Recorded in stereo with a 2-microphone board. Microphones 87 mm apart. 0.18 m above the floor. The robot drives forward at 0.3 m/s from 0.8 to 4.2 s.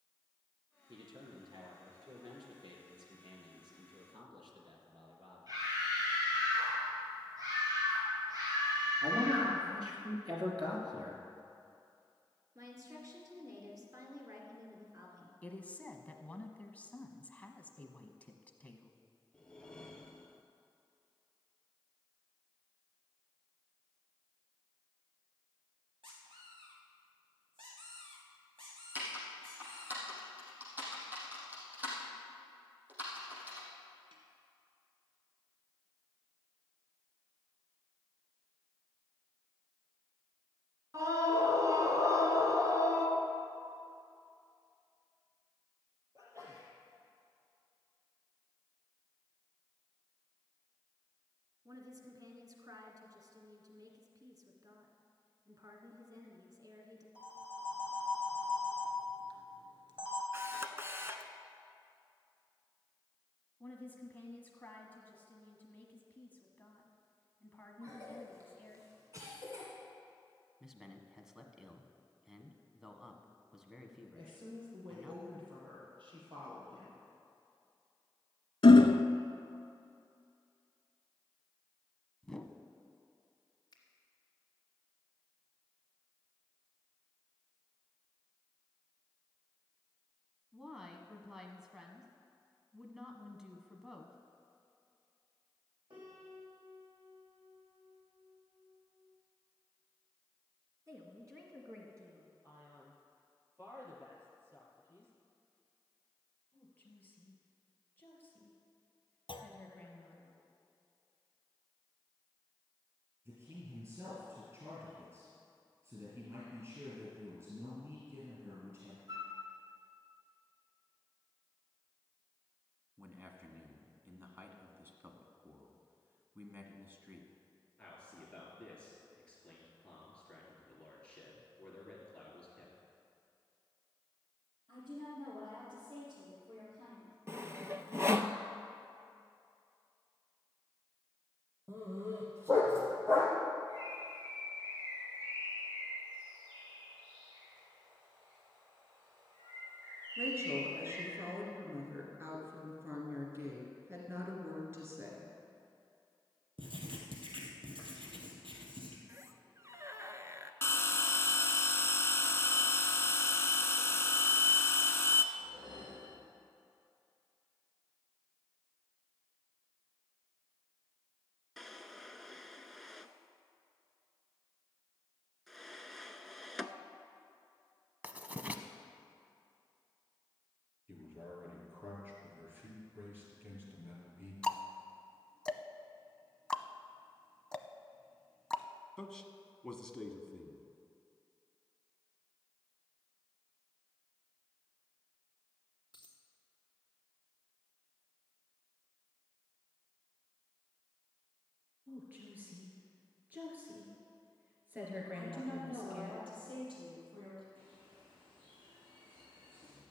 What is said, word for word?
He determined, however, to avenge the fate of his companions and to accomplish the death of Ali Baba. I wonder how you ever got here. My instruction to the natives finally ripened into the following. It is said that one of their sons has a white-tipped tail. One of his companions cried to Justinian to make his peace with God and pardon his enemies ere he did. One of his companions cried to Justinian to make his peace with God and pardon his enemies ere he did. Miss Bennet had slept ill, and, though up, was very feverish. As soon as the way opened for her, she followed him. Why, replied his friend, would not one do for both? They only drink a great deal. Ion, far the best, Socrates. Oh, Josie, Josie, said her grandmother. The king himself took charge of this, so that he might be sure that there was no meat given her which had... One afternoon, in the height of this public quarrel, we met in the street. I'll see about this, exclaimed Tom, striding to the large shed where the Red Cloud was kept. I do not know what I ought to say to you for your kindness. Rachel, as she followed her mother out from the farmyard gate, had not a word to say. He was already crouched with her feet braced against a metal beam. Such was the state of things. Oh, Josie, Josie, said her grandmother. I do not know what I ought to say to you for your...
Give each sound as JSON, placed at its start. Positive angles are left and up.
{"t": 0.9, "sound": "a man speaking", "side_deg": -50, "distance_m": 3.5}
{"t": 5.5, "sound": "a scream", "side_deg": -45, "distance_m": 3.5}
{"t": 9.0, "sound": "a man speaking", "side_deg": -50, "distance_m": 3.0}
{"t": 12.6, "sound": "a woman speaking", "side_deg": -40, "distance_m": 2.5}
{"t": 15.4, "sound": "a woman speaking", "side_deg": 15, "distance_m": 1.0}
{"t": 19.3, "sound": "a whoosh", "side_deg": 10, "distance_m": 1.1}
{"t": 26.0, "sound": "a squeak", "side_deg": -75, "distance_m": 3.0}
{"t": 28.9, "sound": "typing on a keyboard", "side_deg": -20, "distance_m": 4.0}
{"t": 34.1, "sound": "a snare drum", "side_deg": -65, "distance_m": 2.5}
{"t": 40.9, "sound": "a scream", "side_deg": -40, "distance_m": 2.0}
{"t": 46.1, "sound": "a sneeze", "side_deg": -40, "distance_m": 4.5}
{"t": 51.6, "sound": "a woman speaking", "side_deg": -45, "distance_m": 1.8}
{"t": 57.1, "sound": "a phone ringing", "side_deg": -65, "distance_m": 1.5}
{"t": 60.3, "sound": "a camera shutter", "side_deg": -30, "distance_m": 0.9}
{"t": 63.6, "sound": "a woman speaking", "side_deg": 20, "distance_m": 1.4}
{"t": 67.8, "sound": "a cough", "side_deg": -40, "distance_m": 2.0}
{"t": 70.6, "sound": "a man speaking", "side_deg": -5, "distance_m": 1.3}
{"t": 74.2, "sound": "a woman speaking", "side_deg": -65, "distance_m": 6.0}
{"t": 78.6, "sound": "hammering", "side_deg": 70, "distance_m": 0.7}
{"t": 82.2, "sound": "a whoosh", "side_deg": 10, "distance_m": 0.9}
{"t": 83.7, "sound": "a finger snap", "side_deg": 50, "distance_m": 2.5}
{"t": 90.5, "sound": "a woman speaking", "side_deg": -5, "distance_m": 1.1}
{"t": 95.9, "sound": "a piano", "side_deg": -70, "distance_m": 5.5}
{"t": 100.9, "sound": "a woman speaking", "side_deg": -40, "distance_m": 2.0}
{"t": 102.4, "sound": "a man speaking", "side_deg": -30, "distance_m": 4.5}
{"t": 106.5, "sound": "a woman speaking", "side_deg": 20, "distance_m": 3.5}
{"t": 109.3, "sound": "a clunk", "side_deg": 80, "distance_m": 1.2}
{"t": 113.2, "sound": "a man speaking", "side_deg": -35, "distance_m": 3.5}
{"t": 119.1, "sound": "a flute", "side_deg": -50, "distance_m": 2.5}
{"t": 123.0, "sound": "a man speaking", "side_deg": -25, "distance_m": 1.6}
{"t": 127.8, "sound": "a man speaking", "side_deg": 10, "distance_m": 3.0}
{"t": 134.7, "sound": "a woman speaking", "side_deg": -65, "distance_m": 4.5}
{"t": 137.3, "sound": "sawing", "side_deg": -30, "distance_m": 0.7}
{"t": 141.7, "sound": "a dog barking", "side_deg": -30, "distance_m": 3.0}
{"t": 143.7, "sound": "a bird", "side_deg": -60, "distance_m": 5.5}
{"t": 150.2, "sound": "a woman speaking", "side_deg": -30, "distance_m": 3.0}
{"t": 156.6, "sound": "writing", "side_deg": -75, "distance_m": 2.5}
{"t": 159.1, "sound": "a squeak", "side_deg": -35, "distance_m": 0.7}
{"t": 160.6, "sound": "a bell", "side_deg": 30, "distance_m": 0.7}
{"t": 165.3, "sound": "a whoosh", "side_deg": -65, "distance_m": 4.0}
{"t": 171.6, "sound": "a drawer", "side_deg": 0, "distance_m": 0.6}
{"t": 178.0, "sound": "writing", "side_deg": -20, "distance_m": 0.8}
{"t": 180.9, "sound": "a man speaking", "side_deg": -25, "distance_m": 4.5}
{"t": 184.4, "sound": "ticking", "side_deg": 10, "distance_m": 0.6}
{"t": 189.0, "sound": "a man speaking", "side_deg": 5, "distance_m": 1.1}
{"t": 195.9, "sound": "a dropped coin", "side_deg": 55, "distance_m": 2.0}
{"t": 201.9, "sound": "a woman speaking", "side_deg": -20, "distance_m": 4.0}
{"t": 205.1, "sound": "a woman speaking", "side_deg": -70, "distance_m": 4.5}
{"t": 207.6, "sound": "a bird", "side_deg": -75, "distance_m": 6.5}